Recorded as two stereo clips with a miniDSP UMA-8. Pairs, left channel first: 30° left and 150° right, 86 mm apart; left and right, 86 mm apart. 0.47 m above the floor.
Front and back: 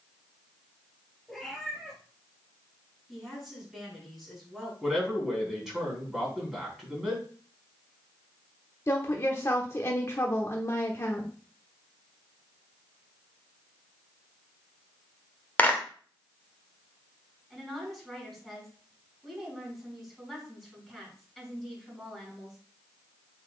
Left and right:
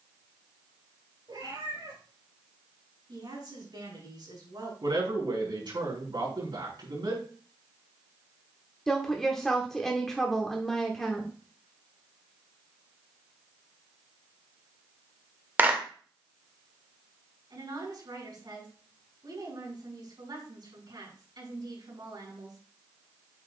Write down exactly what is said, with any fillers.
Whatever way they turned brought them back to the middle. Don't put yourself to any trouble on my account. An anonymous writer says, "We may learn some useful lessons from cats, as indeed from all animals.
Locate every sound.
1.3 s a cat meowing: 60° right, 3.5 m
3.1 s a woman speaking: 60° right, 5 m
4.8 s a man speaking: 65° right, 4 m
8.9 s a woman speaking: 10° left, 0.9 m
15.6 s a clap: 30° right, 1.5 m
17.5 s a woman speaking: 60° right, 5 m